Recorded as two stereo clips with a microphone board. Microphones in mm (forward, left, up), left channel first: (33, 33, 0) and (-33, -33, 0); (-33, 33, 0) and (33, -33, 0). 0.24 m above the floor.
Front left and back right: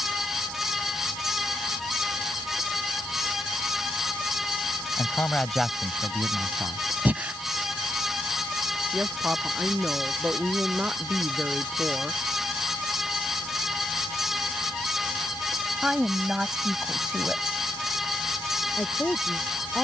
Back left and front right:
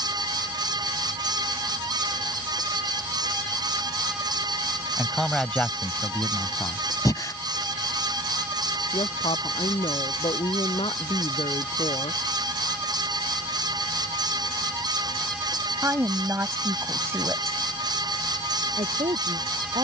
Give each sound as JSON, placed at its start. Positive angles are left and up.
{"t": 5.0, "sound": "a man speaking", "azimuth_deg": 30}
{"t": 7.0, "sound": "breathing", "azimuth_deg": 165}
{"t": 8.9, "sound": "a woman speaking", "azimuth_deg": 150}
{"t": 15.8, "sound": "a woman speaking", "azimuth_deg": -60}
{"t": 18.8, "sound": "a woman speaking", "azimuth_deg": -30}